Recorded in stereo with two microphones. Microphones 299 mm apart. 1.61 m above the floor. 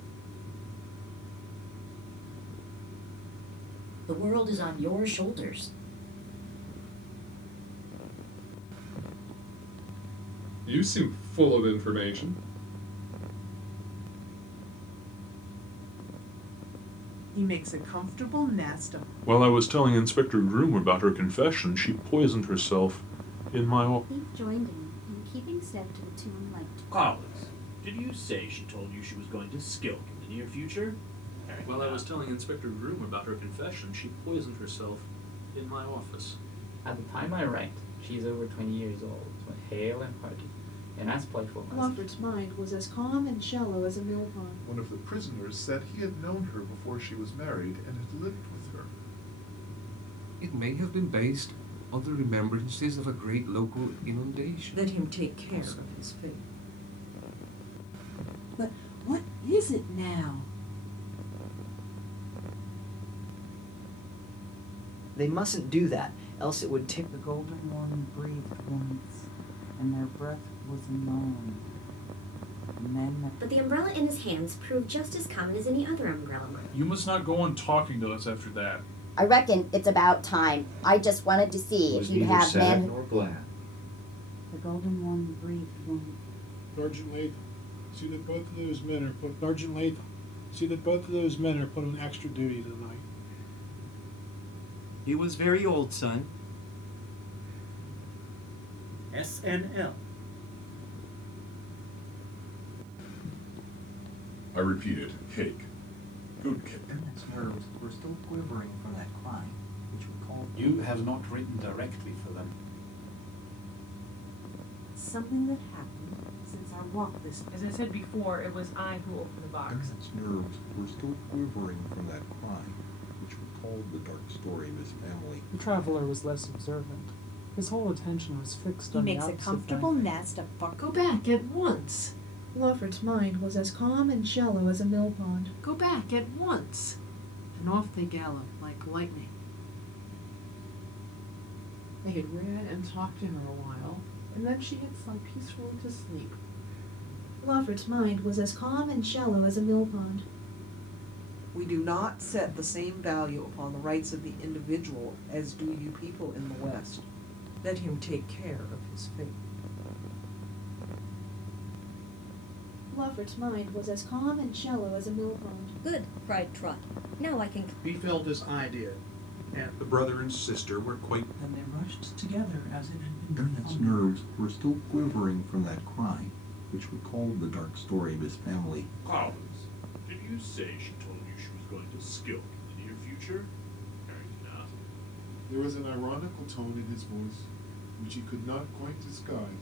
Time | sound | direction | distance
4.1 | a man speaking | 35° right (ahead or behind) | 1.3 m
10.7 | a man speaking | 45° right (ahead or behind) | 1.1 m
17.4 | a woman speaking | 40° right (ahead or behind) | 0.8 m
19.3 | a man speaking | 5° left (ahead or behind) | 0.6 m
24.1 | a woman speaking | 10° right (ahead or behind) | 1.1 m
26.9 | a man speaking | 5° right (ahead or behind) | 1.1 m
31.7 | a man speaking | 60° right (ahead or behind) | 1.1 m
36.9 | a man speaking | 10° right (ahead or behind) | 1.4 m
41.7 | a woman speaking | 35° left (ahead or behind) | 1.3 m
44.6 | a man speaking | 40° left (ahead or behind) | 1.2 m
50.4 | a man speaking | 80° right | 0.7 m
54.8 | a woman speaking | 55° right (ahead or behind) | 0.9 m
58.6 | a woman speaking | 30° left (ahead or behind) | 0.9 m
65.2 | a man speaking | 5° left (ahead or behind) | 0.8 m
67.1 | a woman speaking | 10° left (ahead or behind) | 0.9 m
73.4 | a woman speaking | 50° right (ahead or behind) | 1.2 m
76.7 | a man speaking | 20° left (ahead or behind) | 1.1 m
79.2 | a woman speaking | 10° left (ahead or behind) | 0.7 m
81.9 | a man speaking | 30° right (ahead or behind) | 1.5 m
84.5 | a woman speaking | 15° left (ahead or behind) | 0.6 m
86.8 | a man speaking | 55° left (ahead or behind) | 1.1 m
89.4 | a man speaking | 20° left (ahead or behind) | 0.8 m
95.1 | a man speaking | 65° left (ahead or behind) | 0.7 m
99.1 | a man speaking | 40° right (ahead or behind) | 0.9 m
104.5 | a man speaking | 35° left (ahead or behind) | 1.6 m
106.9 | a man speaking | 15° right (ahead or behind) | 1.6 m
110.6 | a man speaking | 25° left (ahead or behind) | 1.5 m
115.0 | a woman speaking | 15° left (ahead or behind) | 0.9 m
117.5 | a woman speaking | 40° left (ahead or behind) | 1.7 m
119.7 | a man speaking | 35° left (ahead or behind) | 0.7 m
125.5 | a woman speaking | 15° left (ahead or behind) | 0.6 m
128.9 | a woman speaking | 20° left (ahead or behind) | 0.7 m
130.8 | a woman speaking | 35° left (ahead or behind) | 1.4 m
132.6 | a woman speaking | 35° right (ahead or behind) | 0.8 m
135.6 | a woman speaking | 60° left (ahead or behind) | 0.7 m
142.0 | a woman speaking | 35° right (ahead or behind) | 0.9 m
147.4 | a woman speaking | 55° right (ahead or behind) | 1.3 m
151.5 | a woman speaking | 5° right (ahead or behind) | 1.1 m
157.6 | a woman speaking | centre (ahead or behind) | 1.2 m
162.9 | a woman speaking | 15° right (ahead or behind) | 1.4 m
165.8 | a woman speaking | 30° left (ahead or behind) | 0.6 m
167.8 | a man speaking | 35° right (ahead or behind) | 1.6 m
169.8 | a man speaking | 60° left (ahead or behind) | 0.8 m
171.4 | a woman speaking | 30° right (ahead or behind) | 1.8 m
173.4 | a man speaking | 40° left (ahead or behind) | 1.7 m
179.1 | a man speaking | 40° left (ahead or behind) | 1.4 m
185.5 | a man speaking | 25° right (ahead or behind) | 1.8 m